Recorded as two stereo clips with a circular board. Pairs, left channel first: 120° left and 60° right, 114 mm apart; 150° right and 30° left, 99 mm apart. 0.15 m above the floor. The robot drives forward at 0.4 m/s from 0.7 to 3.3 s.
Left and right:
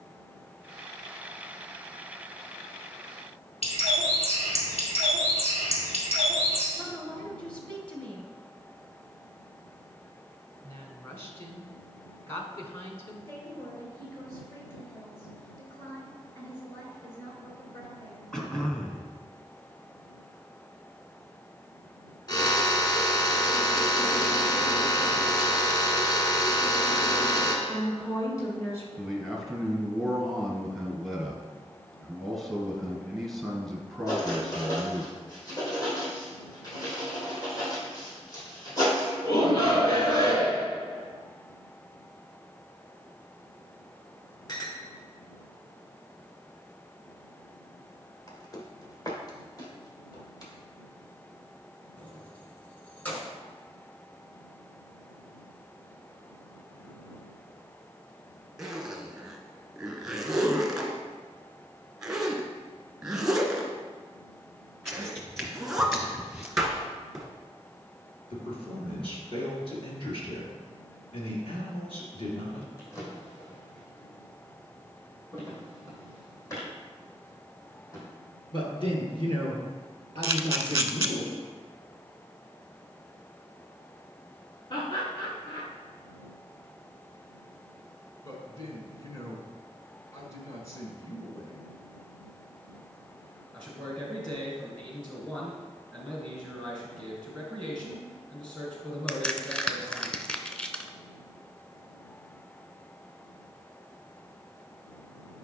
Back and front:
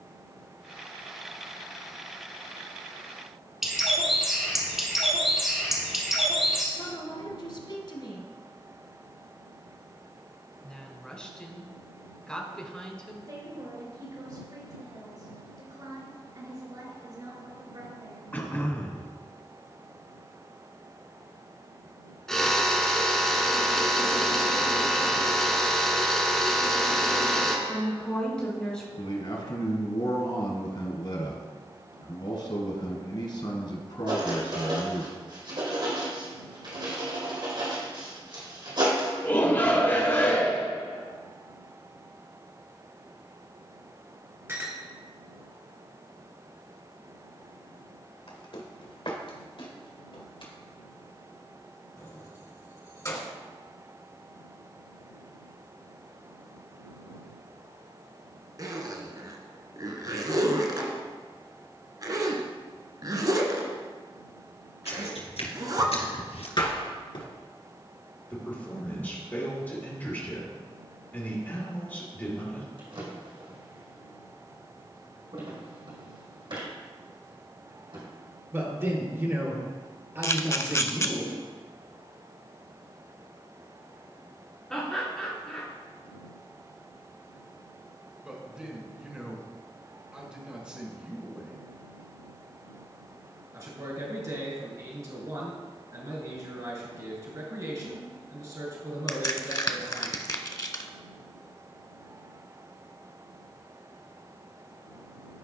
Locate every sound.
3.6 s a bird: 115° left, 1.8 m
6.8 s a woman speaking: 165° right, 1.7 m
10.6 s a woman speaking: 145° left, 1.1 m
13.3 s a woman speaking: 60° left, 2.5 m
18.3 s throat clearing: 165° right, 1.1 m
22.3 s a drill: 130° left, 1.1 m
27.7 s a woman speaking: 140° left, 1.4 m
29.0 s a man speaking: 155° right, 1.6 m
34.1 s writing: 65° left, 3 m
39.2 s a shout: 155° left, 2 m
44.5 s a clink: 85° left, 1.3 m
48.3 s footsteps: straight behind, 1.7 m; by 50.5 s 175° left, 3 m
52.0 s keys jangling: 175° right, 1.3 m
58.6 s a zipper: 25° left, 1.5 m
64.8 s footsteps: 155° right, 3 m; by 66.5 s 145° right, 2 m
66.6 s a door slam: 145° right, 1.8 m
68.3 s a man speaking: 140° left, 2.5 m
72.8 s a drawer: 60° left, 2.5 m
78.5 s a man speaking: 90° left, 1.9 m
80.2 s a camera shutter: 110° right, 0.7 m
84.7 s laughter: 130° left, 1.5 m
88.2 s a man speaking: 100° left, 1.6 m
93.5 s a man speaking: 45° left, 1.4 m
99.1 s a crack: 165° right, 0.6 m